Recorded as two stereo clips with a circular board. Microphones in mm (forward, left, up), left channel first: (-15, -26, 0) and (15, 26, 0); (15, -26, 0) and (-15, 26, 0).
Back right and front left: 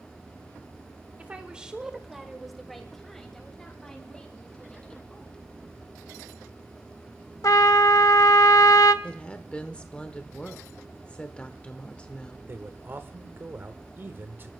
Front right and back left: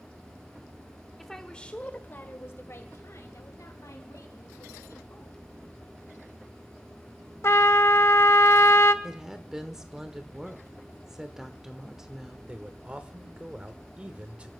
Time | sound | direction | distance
1.2 | a woman speaking | 25° left | 1.4 m
7.4 | a trumpet | 100° right | 0.6 m
9.0 | a woman speaking | 170° right | 0.8 m
12.5 | a man speaking | 65° left | 0.9 m